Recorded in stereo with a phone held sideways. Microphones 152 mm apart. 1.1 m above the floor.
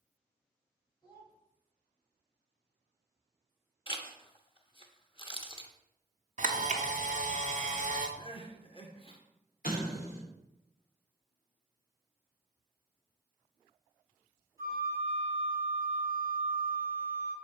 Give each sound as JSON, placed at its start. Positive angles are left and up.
{"t": 1.0, "sound": "a child speaking", "side_deg": 25, "distance_m": 3.0}
{"t": 3.9, "sound": "a zipper", "side_deg": 35, "distance_m": 0.9}
{"t": 6.4, "sound": "a camera shutter", "side_deg": -55, "distance_m": 1.1}
{"t": 8.2, "sound": "crying", "side_deg": 35, "distance_m": 1.3}
{"t": 9.6, "sound": "an explosion", "side_deg": 70, "distance_m": 2.0}
{"t": 14.6, "sound": "a flute", "side_deg": -20, "distance_m": 5.0}